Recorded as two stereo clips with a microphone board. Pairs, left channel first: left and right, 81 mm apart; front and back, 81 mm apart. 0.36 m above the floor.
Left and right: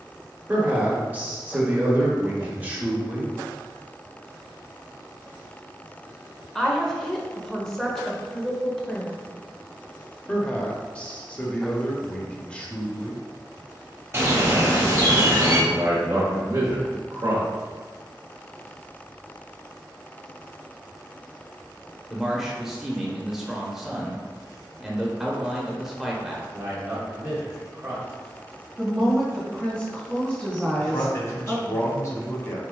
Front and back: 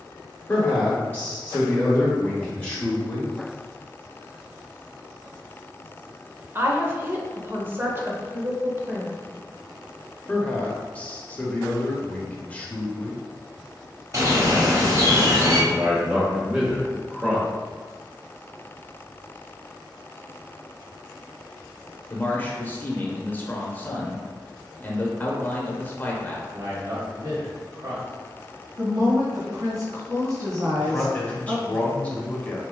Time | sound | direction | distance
0.5 | a man speaking | 45° right | 0.9 m
6.5 | a woman speaking | 165° left | 0.9 m
10.3 | a man speaking | 40° left | 0.8 m
14.1 | a bird | 145° right | 1.4 m
15.7 | a man speaking | 110° right | 0.9 m
22.1 | a man speaking | 10° right | 0.9 m
26.5 | a man speaking | 165° right | 1.8 m
28.8 | a woman speaking | 160° left | 1.9 m
30.8 | a man speaking | 65° left | 1.3 m